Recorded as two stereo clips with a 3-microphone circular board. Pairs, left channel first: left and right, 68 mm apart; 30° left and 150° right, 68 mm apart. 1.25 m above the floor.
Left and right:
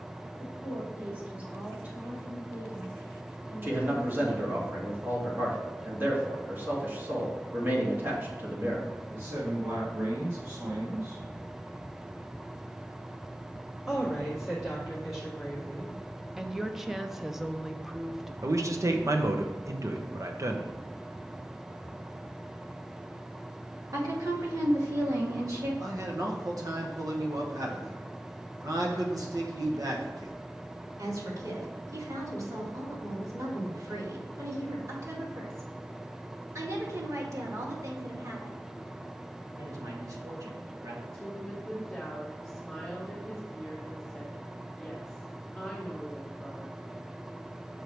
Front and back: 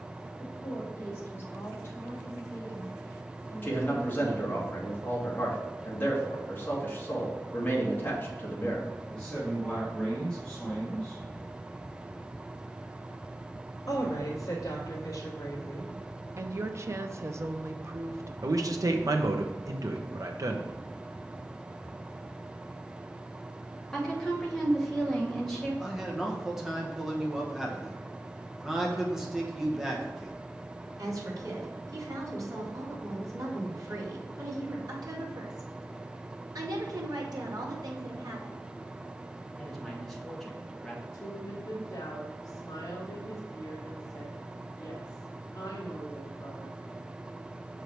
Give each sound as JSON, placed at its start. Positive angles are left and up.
{"t": 0.4, "sound": "a woman speaking", "azimuth_deg": -25, "distance_m": 3.0}
{"t": 3.6, "sound": "a man speaking", "azimuth_deg": -30, "distance_m": 2.5}
{"t": 9.1, "sound": "a man speaking", "azimuth_deg": -45, "distance_m": 1.9}
{"t": 13.9, "sound": "a woman speaking", "azimuth_deg": -5, "distance_m": 2.0}
{"t": 16.4, "sound": "a woman speaking", "azimuth_deg": -175, "distance_m": 0.7}
{"t": 18.4, "sound": "a man speaking", "azimuth_deg": -125, "distance_m": 1.0}
{"t": 23.9, "sound": "a woman speaking", "azimuth_deg": -55, "distance_m": 2.0}
{"t": 25.8, "sound": "a man speaking", "azimuth_deg": -65, "distance_m": 1.2}
{"t": 31.0, "sound": "a woman speaking", "azimuth_deg": -120, "distance_m": 3.0}
{"t": 34.9, "sound": "a woman speaking", "azimuth_deg": -135, "distance_m": 2.0}
{"t": 39.6, "sound": "a man speaking", "azimuth_deg": -55, "distance_m": 1.8}
{"t": 41.1, "sound": "a woman speaking", "azimuth_deg": 5, "distance_m": 1.7}